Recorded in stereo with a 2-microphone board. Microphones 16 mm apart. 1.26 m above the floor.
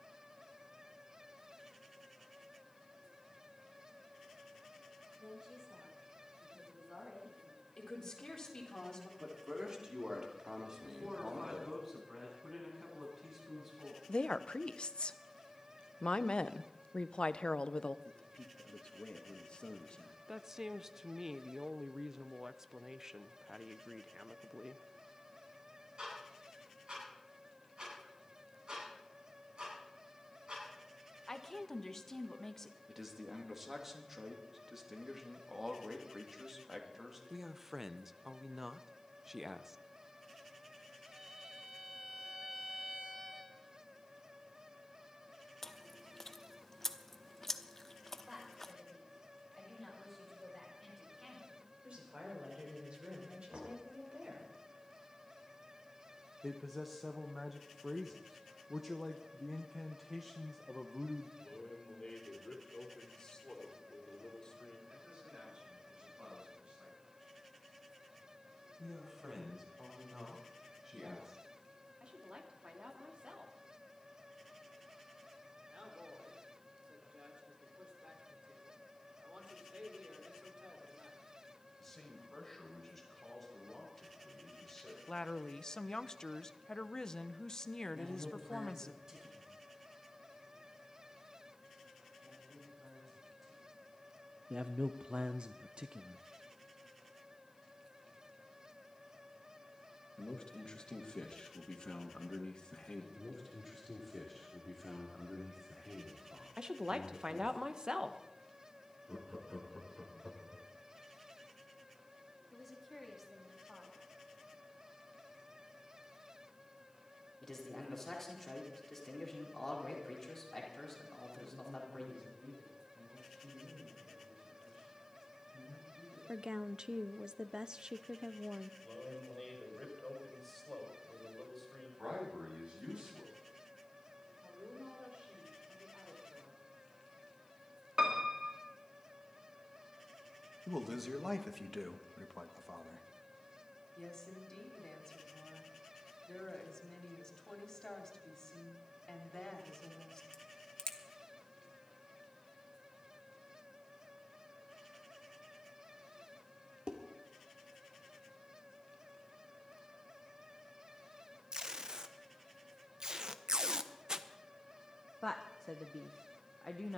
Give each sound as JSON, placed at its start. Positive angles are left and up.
{"t": 5.2, "sound": "a woman speaking", "side_deg": -45, "distance_m": 10.0}
{"t": 7.8, "sound": "a woman speaking", "side_deg": 30, "distance_m": 4.0}
{"t": 9.2, "sound": "a man speaking", "side_deg": -45, "distance_m": 2.5}
{"t": 10.8, "sound": "a man speaking", "side_deg": -30, "distance_m": 9.0}
{"t": 14.1, "sound": "a woman speaking", "side_deg": 70, "distance_m": 0.6}
{"t": 18.1, "sound": "a man speaking", "side_deg": 60, "distance_m": 1.4}
{"t": 20.3, "sound": "a woman speaking", "side_deg": -25, "distance_m": 0.7}
{"t": 26.0, "sound": "ticking", "side_deg": -55, "distance_m": 10.0}
{"t": 31.3, "sound": "a woman speaking", "side_deg": 20, "distance_m": 1.5}
{"t": 32.9, "sound": "a man speaking", "side_deg": -20, "distance_m": 2.5}
{"t": 37.3, "sound": "a man speaking", "side_deg": -15, "distance_m": 0.7}
{"t": 41.1, "sound": "a violin", "side_deg": -25, "distance_m": 8.0}
{"t": 45.6, "sound": "chewing", "side_deg": 20, "distance_m": 0.8}
{"t": 48.3, "sound": "a woman speaking", "side_deg": 0, "distance_m": 7.5}
{"t": 51.8, "sound": "a woman speaking", "side_deg": -85, "distance_m": 5.5}
{"t": 53.5, "sound": "knocking", "side_deg": -85, "distance_m": 5.0}
{"t": 56.4, "sound": "a man speaking", "side_deg": -5, "distance_m": 1.1}
{"t": 61.4, "sound": "a man speaking", "side_deg": 40, "distance_m": 4.0}
{"t": 64.9, "sound": "a man speaking", "side_deg": -75, "distance_m": 9.0}
{"t": 68.8, "sound": "a man speaking", "side_deg": -25, "distance_m": 6.0}
{"t": 72.0, "sound": "a woman speaking", "side_deg": -80, "distance_m": 2.5}
{"t": 75.7, "sound": "a man speaking", "side_deg": -65, "distance_m": 3.5}
{"t": 81.8, "sound": "a man speaking", "side_deg": 5, "distance_m": 5.5}
{"t": 85.1, "sound": "a woman speaking", "side_deg": 40, "distance_m": 0.7}
{"t": 87.9, "sound": "a man speaking", "side_deg": -35, "distance_m": 9.5}
{"t": 92.2, "sound": "a man speaking", "side_deg": -15, "distance_m": 8.0}
{"t": 94.5, "sound": "a man speaking", "side_deg": -70, "distance_m": 0.5}
{"t": 100.2, "sound": "a man speaking", "side_deg": 60, "distance_m": 1.7}
{"t": 103.2, "sound": "a man speaking", "side_deg": 5, "distance_m": 3.0}
{"t": 106.6, "sound": "a woman speaking", "side_deg": -50, "distance_m": 1.0}
{"t": 109.1, "sound": "laughter", "side_deg": -20, "distance_m": 3.5}
{"t": 112.5, "sound": "a woman speaking", "side_deg": -5, "distance_m": 3.0}
{"t": 117.4, "sound": "a man speaking", "side_deg": 15, "distance_m": 4.5}
{"t": 121.5, "sound": "a man speaking", "side_deg": -75, "distance_m": 9.5}
{"t": 126.3, "sound": "a woman speaking", "side_deg": -55, "distance_m": 0.6}
{"t": 128.8, "sound": "a man speaking", "side_deg": 5, "distance_m": 5.0}
{"t": 132.0, "sound": "a man speaking", "side_deg": -60, "distance_m": 7.0}
{"t": 134.4, "sound": "a woman speaking", "side_deg": -75, "distance_m": 5.5}
{"t": 138.0, "sound": "a piano", "side_deg": -65, "distance_m": 2.5}
{"t": 140.7, "sound": "a man speaking", "side_deg": -5, "distance_m": 1.6}
{"t": 143.9, "sound": "a woman speaking", "side_deg": 40, "distance_m": 2.5}
{"t": 150.3, "sound": "a crack", "side_deg": 65, "distance_m": 1.5}
{"t": 156.9, "sound": "dishes clattering", "side_deg": -65, "distance_m": 2.0}
{"t": 161.5, "sound": "tape being pulled", "side_deg": -40, "distance_m": 0.8}
{"t": 165.2, "sound": "a woman speaking", "side_deg": 15, "distance_m": 0.9}